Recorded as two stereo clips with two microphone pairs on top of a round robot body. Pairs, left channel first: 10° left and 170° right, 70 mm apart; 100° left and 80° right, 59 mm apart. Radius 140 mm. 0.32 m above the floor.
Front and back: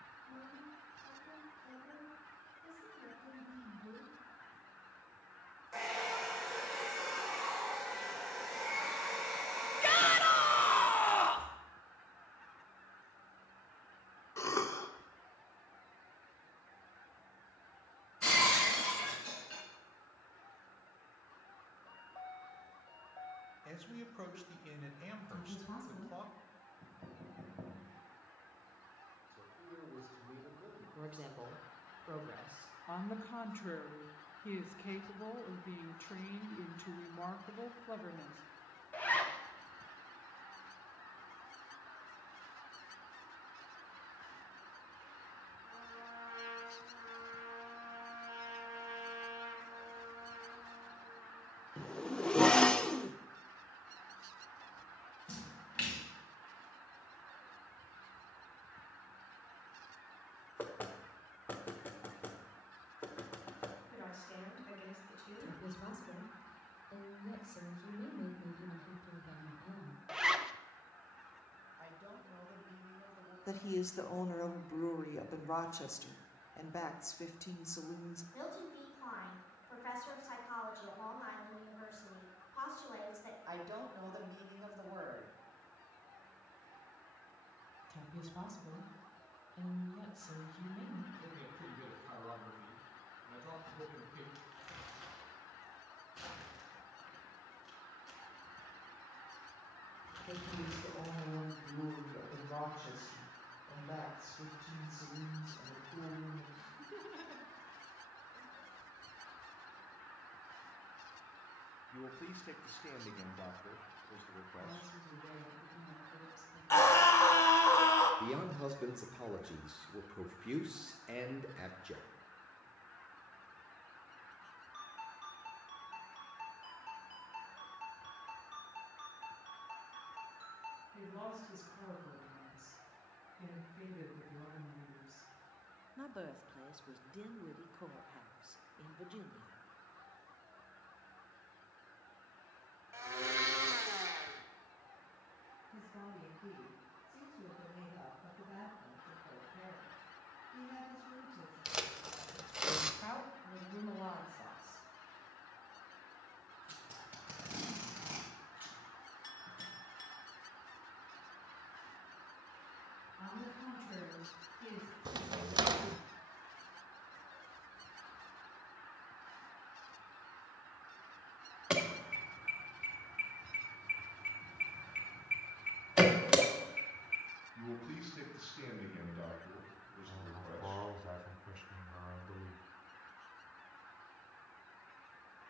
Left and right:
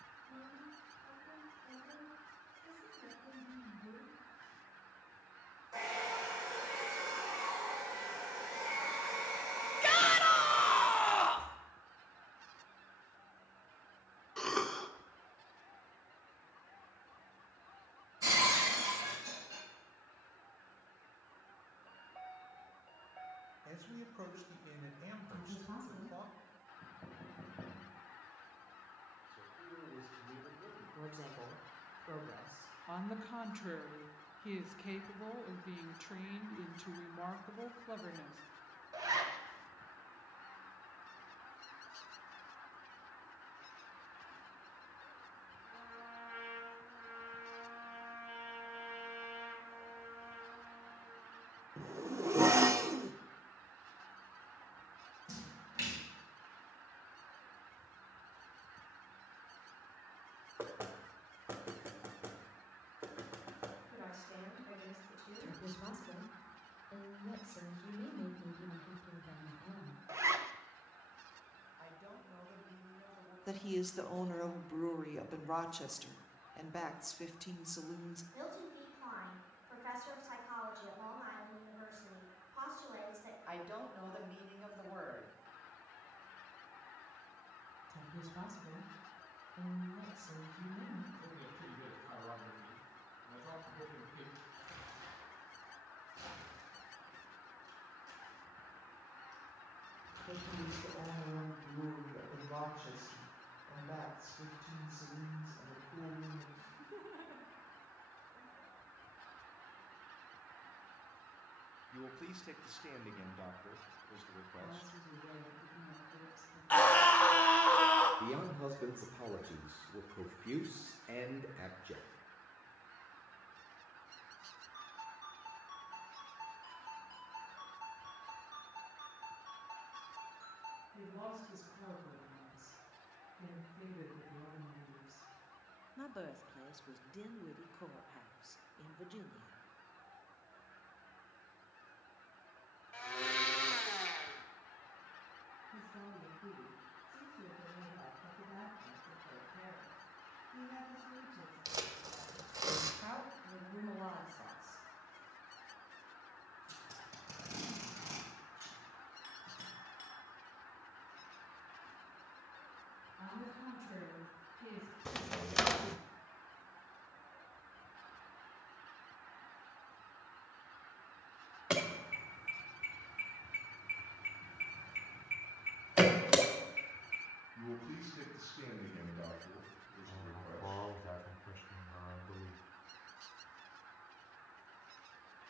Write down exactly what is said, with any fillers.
As we approach the inn at Amherst, the clock... So Peter was communicating. For example, progress. On the contrary, he is capable of being trained into remarkable cleverness. Stand against the two. Por faça. Uh, yes, uh, he may make me even before my own. I don't know that he may know the word. That he is the owner of a brewery up in Rochester and backs fifteen saloons. Milton B. Klein, professor of psychology at Long Island University, postulates that I don't know the meaning of the word. That is possible. Um, yes, uh, he may make. I think I'm pretty good at chirography. When I talk to hoping paper. That he is the owner of a brewery up in Rochester and backs fifteen saloons and a pool room. You will please take the stand again, Doctor, was the request. Alice was away, looking at Philip's head. The young husband's apologies were profuse and abject. He had lost his clerical appearance. He had faded with the autumn leaves. My birthplace was Dinwiddie Courthouse in Virginia. His body, indeed, seems to have been made up of the backbones of both parents. He had his rheumatism, trout with remoulade sauce. On the contrary, he is... You will please take the stand again, Doctor, was the request. How far was I from questioning her own belief?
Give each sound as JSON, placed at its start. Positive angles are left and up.
{"t": 0.3, "sound": "a woman speaking", "azimuth_deg": -90, "distance_m": 3.5}
{"t": 5.7, "sound": "a hair dryer", "azimuth_deg": -80, "distance_m": 4.5}
{"t": 9.8, "sound": "a shout", "azimuth_deg": 60, "distance_m": 1.0}
{"t": 14.4, "sound": "a cough", "azimuth_deg": 25, "distance_m": 1.0}
{"t": 18.2, "sound": "breaking glass", "azimuth_deg": -65, "distance_m": 3.5}
{"t": 21.9, "sound": "a chime", "azimuth_deg": -10, "distance_m": 2.0}
{"t": 23.6, "sound": "a man speaking", "azimuth_deg": -85, "distance_m": 2.0}
{"t": 25.3, "sound": "a woman speaking", "azimuth_deg": -35, "distance_m": 3.0}
{"t": 26.8, "sound": "knocking", "azimuth_deg": -155, "distance_m": 1.8}
{"t": 29.3, "sound": "a man speaking", "azimuth_deg": -135, "distance_m": 2.0}
{"t": 30.9, "sound": "a man speaking", "azimuth_deg": -120, "distance_m": 1.2}
{"t": 32.9, "sound": "a woman speaking", "azimuth_deg": -5, "distance_m": 1.0}
{"t": 38.9, "sound": "a zipper", "azimuth_deg": -55, "distance_m": 1.0}
{"t": 45.6, "sound": "a trumpet", "azimuth_deg": -130, "distance_m": 3.0}
{"t": 51.8, "sound": "a zipper", "azimuth_deg": -70, "distance_m": 0.6}
{"t": 55.3, "sound": "a splash", "azimuth_deg": -65, "distance_m": 3.0}
{"t": 60.6, "sound": "knocking", "azimuth_deg": -50, "distance_m": 1.2}
{"t": 63.9, "sound": "a woman speaking", "azimuth_deg": -60, "distance_m": 4.0}
{"t": 65.4, "sound": "a woman speaking", "azimuth_deg": 25, "distance_m": 1.9}
{"t": 70.1, "sound": "a zipper", "azimuth_deg": -95, "distance_m": 0.7}
{"t": 71.8, "sound": "a woman speaking", "azimuth_deg": -110, "distance_m": 2.5}
{"t": 73.5, "sound": "a woman speaking", "azimuth_deg": 15, "distance_m": 1.0}
{"t": 78.3, "sound": "a woman speaking", "azimuth_deg": -45, "distance_m": 3.5}
{"t": 83.5, "sound": "a woman speaking", "azimuth_deg": -150, "distance_m": 2.5}
{"t": 87.9, "sound": "a woman speaking", "azimuth_deg": -80, "distance_m": 2.5}
{"t": 91.1, "sound": "a man speaking", "azimuth_deg": -110, "distance_m": 4.5}
{"t": 94.3, "sound": "crumpling", "azimuth_deg": -85, "distance_m": 3.0}
{"t": 100.3, "sound": "a woman speaking", "azimuth_deg": -45, "distance_m": 2.5}
{"t": 106.5, "sound": "laughter", "azimuth_deg": -90, "distance_m": 2.0}
{"t": 111.9, "sound": "a man speaking", "azimuth_deg": -15, "distance_m": 1.1}
{"t": 114.6, "sound": "a woman speaking", "azimuth_deg": -95, "distance_m": 4.0}
{"t": 116.7, "sound": "a scream", "azimuth_deg": 50, "distance_m": 1.4}
{"t": 118.2, "sound": "a man speaking", "azimuth_deg": -110, "distance_m": 1.0}
{"t": 124.7, "sound": "a ringtone", "azimuth_deg": -90, "distance_m": 5.0}
{"t": 130.9, "sound": "a woman speaking", "azimuth_deg": -70, "distance_m": 4.5}
{"t": 136.0, "sound": "a woman speaking", "azimuth_deg": 175, "distance_m": 0.8}
{"t": 142.9, "sound": "a blender", "azimuth_deg": 165, "distance_m": 1.5}
{"t": 145.7, "sound": "a woman speaking", "azimuth_deg": -80, "distance_m": 5.0}
{"t": 151.7, "sound": "tearing paper", "azimuth_deg": -90, "distance_m": 0.9}
{"t": 153.0, "sound": "a woman speaking", "azimuth_deg": -60, "distance_m": 3.0}
{"t": 156.7, "sound": "tape being pulled", "azimuth_deg": -110, "distance_m": 2.5}
{"t": 159.2, "sound": "a clink", "azimuth_deg": -20, "distance_m": 1.9}
{"t": 163.2, "sound": "a woman speaking", "azimuth_deg": -55, "distance_m": 6.0}
{"t": 165.1, "sound": "a crack", "azimuth_deg": -175, "distance_m": 0.5}
{"t": 171.7, "sound": "an alarm", "azimuth_deg": -135, "distance_m": 1.9}
{"t": 177.6, "sound": "a man speaking", "azimuth_deg": -95, "distance_m": 4.0}
{"t": 180.1, "sound": "a man speaking", "azimuth_deg": 130, "distance_m": 1.2}